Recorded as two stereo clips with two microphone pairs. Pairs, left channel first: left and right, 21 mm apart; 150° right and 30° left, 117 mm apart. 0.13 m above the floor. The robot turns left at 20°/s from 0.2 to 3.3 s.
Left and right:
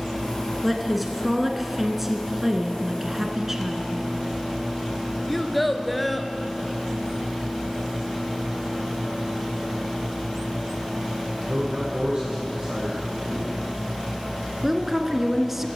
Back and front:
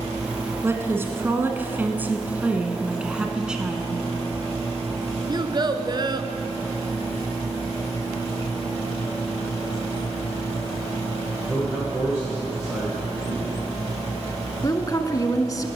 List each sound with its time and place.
0.6 s a woman speaking: 10° left, 1.2 m; by 4.0 s 45° right, 1.2 m
5.3 s a child speaking: 5° left, 1.1 m
11.5 s a man speaking: 60° right, 7.5 m
14.6 s a woman speaking: 160° right, 1.2 m